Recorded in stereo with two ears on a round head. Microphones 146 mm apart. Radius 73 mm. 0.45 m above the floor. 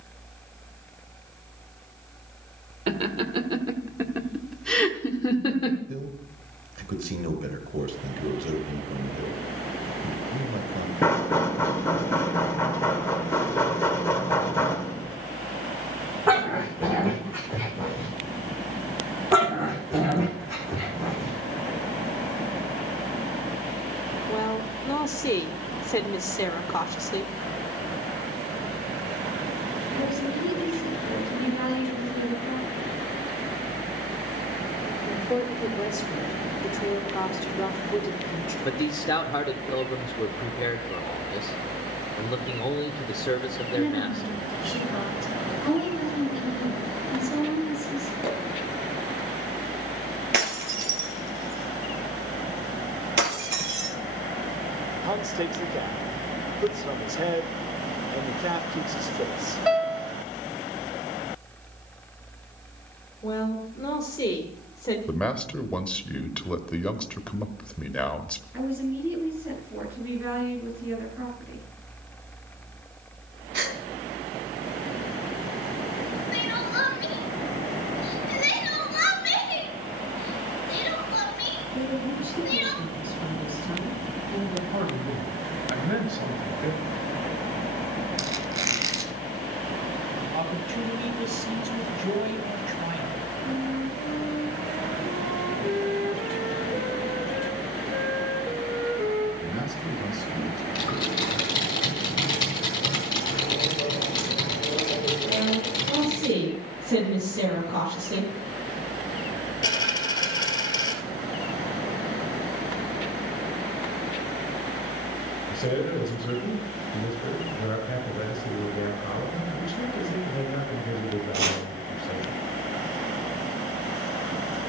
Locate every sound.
2.9 s laughter: 45° right (ahead or behind), 1.7 m; by 5.8 s 35° left (ahead or behind), 1.5 m
5.9 s a man speaking: 60° right (ahead or behind), 2 m
11.0 s knocking: 15° left (ahead or behind), 1.3 m
16.3 s a dog barking: 15° right (ahead or behind), 9 m
19.3 s a dog barking: 20° right (ahead or behind), 9.5 m
24.3 s a woman speaking: 20° left (ahead or behind), 1.0 m
29.9 s a woman speaking: 25° right (ahead or behind), 6 m
35.1 s a woman speaking: 15° left (ahead or behind), 1.3 m
38.6 s a man speaking: 25° left (ahead or behind), 1.1 m
43.7 s a woman speaking: centre (ahead or behind), 7 m
48.2 s a pop: 20° right (ahead or behind), 6 m
50.3 s breaking glass: 85° right, 3 m
55.0 s a man speaking: 25° right (ahead or behind), 1.0 m
59.7 s a piano: 5° right (ahead or behind), 1.6 m
63.2 s a woman speaking: 25° left (ahead or behind), 1.8 m
65.1 s a man speaking: 10° left (ahead or behind), 1.4 m
68.5 s a woman speaking: 15° right (ahead or behind), 7.5 m
73.5 s a gasp: 75° right (ahead or behind), 4 m
76.3 s crying: 85° left, 3 m
81.7 s a woman speaking: 10° right (ahead or behind), 5.5 m
84.7 s a man speaking: 65° right (ahead or behind), 3 m
88.2 s a squeak: 25° right (ahead or behind), 1.6 m
90.2 s a man speaking: 45° right (ahead or behind), 2.5 m
93.4 s a flute: 55° right (ahead or behind), 8 m
99.4 s a man speaking: 25° right (ahead or behind), 6.5 m
100.8 s typing on a keyboard: 30° left (ahead or behind), 5 m
105.3 s a woman speaking: 30° right (ahead or behind), 9.5 m
109.6 s a dropped coin: 30° left (ahead or behind), 1.5 m
115.5 s a man speaking: 30° left (ahead or behind), 5 m
121.3 s chopping: 75° right (ahead or behind), 3 m